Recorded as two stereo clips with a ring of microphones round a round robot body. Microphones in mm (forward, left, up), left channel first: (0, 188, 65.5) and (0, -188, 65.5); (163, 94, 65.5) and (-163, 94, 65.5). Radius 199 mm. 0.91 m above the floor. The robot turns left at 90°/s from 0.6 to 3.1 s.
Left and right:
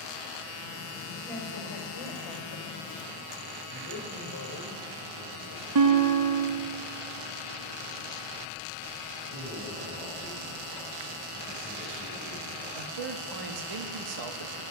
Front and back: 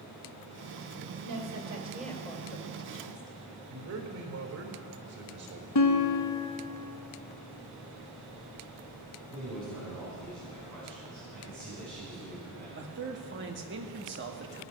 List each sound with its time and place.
1.2 s a woman speaking: 165° left, 4 m; by 3.4 s 5° right, 4 m
3.7 s a man speaking: 150° left, 4 m
5.8 s a guitar: 45° right, 0.9 m
9.3 s a man speaking: 135° right, 7 m
12.8 s a man speaking: 120° right, 1.2 m